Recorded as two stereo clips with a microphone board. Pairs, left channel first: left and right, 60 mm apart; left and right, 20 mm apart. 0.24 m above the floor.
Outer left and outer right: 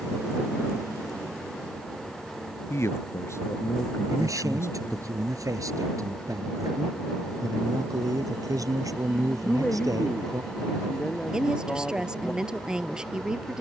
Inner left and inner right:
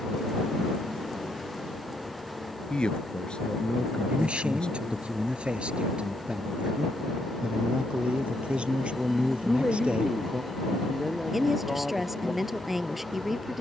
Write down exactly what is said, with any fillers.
Io forse ho no Company shame to look you in the face, Captain Fallowridden, but then walk away the prisoners were moved next day. In his distress and mental anguish, he reproduced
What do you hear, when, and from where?
2.7 s a man speaking: 50° left (ahead or behind)
4.1 s a man speaking: 70° right (ahead or behind)
7.4 s a man speaking: 75° right (ahead or behind)
9.4 s a man speaking: 20° left (ahead or behind)
11.3 s a woman speaking: 15° right (ahead or behind)